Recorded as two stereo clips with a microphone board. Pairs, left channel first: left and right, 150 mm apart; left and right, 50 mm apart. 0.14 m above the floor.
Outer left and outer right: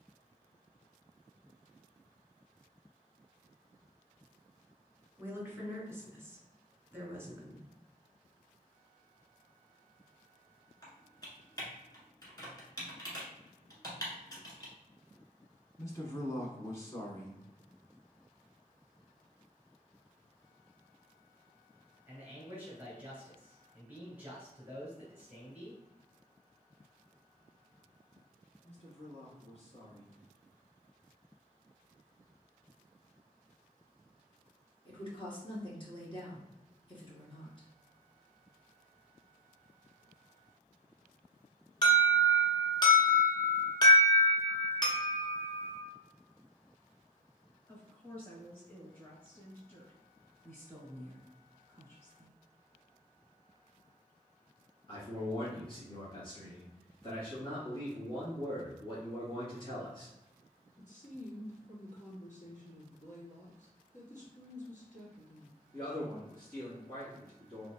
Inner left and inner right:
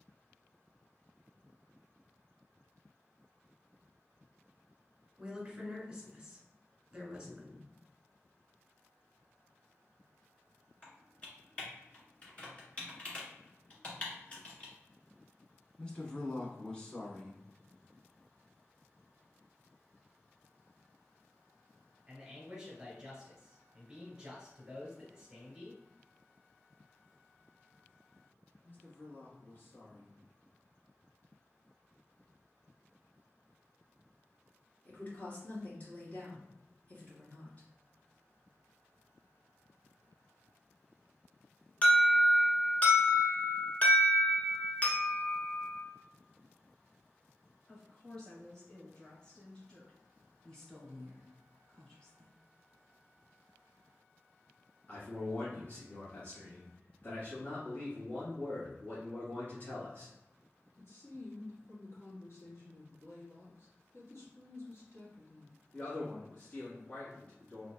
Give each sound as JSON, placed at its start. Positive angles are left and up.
{"t": 5.2, "sound": "a woman speaking", "side_deg": -15, "distance_m": 1.4}
{"t": 10.8, "sound": "typing on a keyboard", "side_deg": 25, "distance_m": 1.5}
{"t": 15.8, "sound": "a man speaking", "side_deg": 20, "distance_m": 1.1}
{"t": 22.1, "sound": "a man speaking", "side_deg": -10, "distance_m": 1.7}
{"t": 28.6, "sound": "a man speaking", "side_deg": 45, "distance_m": 1.5}
{"t": 34.9, "sound": "a woman speaking", "side_deg": 35, "distance_m": 2.0}
{"t": 41.8, "sound": "an alarm", "side_deg": 30, "distance_m": 1.2}
{"t": 47.7, "sound": "a woman speaking", "side_deg": 20, "distance_m": 2.0}
{"t": 50.4, "sound": "a woman speaking", "side_deg": 15, "distance_m": 1.9}
{"t": 54.9, "sound": "a man speaking", "side_deg": 40, "distance_m": 1.6}
{"t": 60.8, "sound": "a woman speaking", "side_deg": 60, "distance_m": 1.9}
{"t": 65.7, "sound": "a man speaking", "side_deg": 30, "distance_m": 1.6}